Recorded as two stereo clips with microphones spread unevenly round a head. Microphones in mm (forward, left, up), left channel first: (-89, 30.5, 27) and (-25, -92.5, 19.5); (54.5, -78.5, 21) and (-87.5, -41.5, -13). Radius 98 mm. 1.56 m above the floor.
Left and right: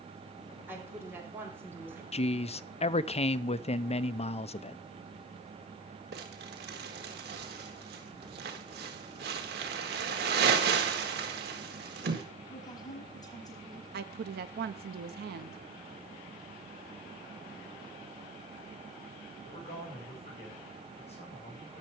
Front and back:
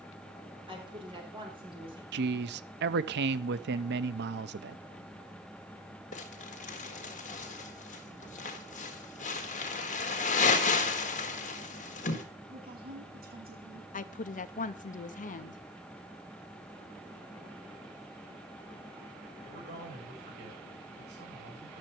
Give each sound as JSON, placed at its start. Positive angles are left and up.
{"t": 0.7, "sound": "a woman speaking", "azimuth_deg": -140, "distance_m": 5.5}
{"t": 2.1, "sound": "a man speaking", "azimuth_deg": 160, "distance_m": 0.7}
{"t": 6.1, "sound": "crumpling", "azimuth_deg": -45, "distance_m": 2.0}
{"t": 12.5, "sound": "a woman speaking", "azimuth_deg": 180, "distance_m": 9.0}
{"t": 13.9, "sound": "a woman speaking", "azimuth_deg": -50, "distance_m": 0.6}
{"t": 19.4, "sound": "a man speaking", "azimuth_deg": 160, "distance_m": 8.0}